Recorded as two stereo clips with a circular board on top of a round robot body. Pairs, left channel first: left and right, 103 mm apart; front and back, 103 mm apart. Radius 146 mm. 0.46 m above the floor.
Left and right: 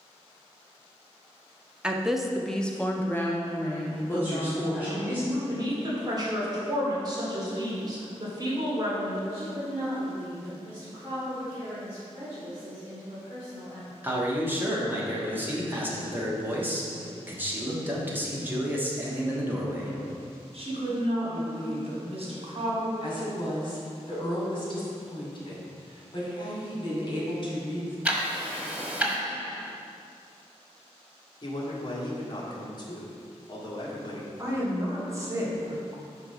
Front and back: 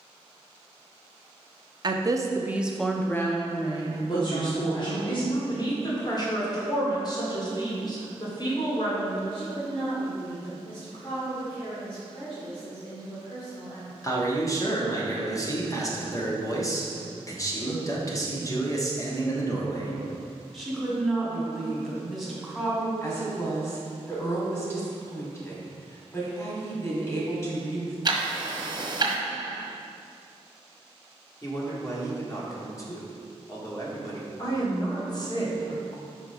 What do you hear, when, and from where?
1.8 s a woman speaking: 165° right, 0.9 m; by 5.1 s 30° left, 1.7 m
4.1 s a woman speaking: 20° right, 1.6 m
5.5 s a woman speaking: 45° right, 1.9 m
9.3 s a woman speaking: 25° right, 2 m
14.0 s a man speaking: 30° right, 1.5 m
20.5 s a woman speaking: 90° right, 1.9 m
23.0 s a woman speaking: 60° left, 2.5 m
28.1 s ticking: 165° right, 1.4 m
31.4 s a man speaking: 55° left, 1.5 m
34.4 s a woman speaking: 35° right, 1.7 m